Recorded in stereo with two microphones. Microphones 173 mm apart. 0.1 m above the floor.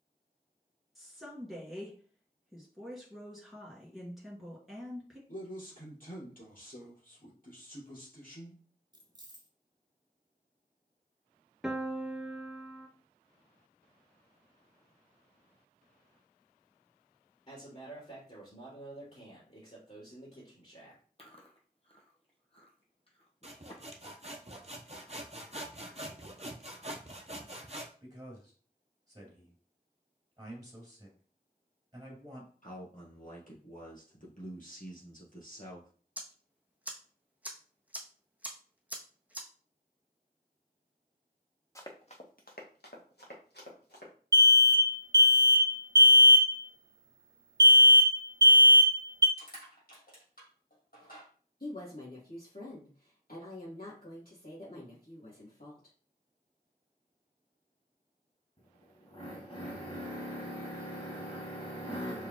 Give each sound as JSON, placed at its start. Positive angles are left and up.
{"t": 0.9, "sound": "a woman speaking", "side_deg": 0, "distance_m": 1.5}
{"t": 5.3, "sound": "a man speaking", "side_deg": 60, "distance_m": 2.5}
{"t": 8.9, "sound": "keys jangling", "side_deg": -25, "distance_m": 0.8}
{"t": 11.6, "sound": "a piano", "side_deg": -5, "distance_m": 0.5}
{"t": 17.5, "sound": "a man speaking", "side_deg": 40, "distance_m": 3.0}
{"t": 21.2, "sound": "chewing", "side_deg": 35, "distance_m": 1.1}
{"t": 23.4, "sound": "sawing", "side_deg": -40, "distance_m": 0.8}
{"t": 28.0, "sound": "a man speaking", "side_deg": -25, "distance_m": 2.5}
{"t": 32.6, "sound": "a man speaking", "side_deg": 55, "distance_m": 2.0}
{"t": 36.2, "sound": "ticking", "side_deg": -10, "distance_m": 1.1}
{"t": 41.8, "sound": "running footsteps", "side_deg": 20, "distance_m": 1.2}
{"t": 44.3, "sound": "an alarm", "side_deg": -20, "distance_m": 0.8}
{"t": 49.4, "sound": "crushing", "side_deg": 65, "distance_m": 3.0}
{"t": 51.6, "sound": "a woman speaking", "side_deg": 65, "distance_m": 3.0}
{"t": 58.6, "sound": "a drill", "side_deg": 35, "distance_m": 2.5}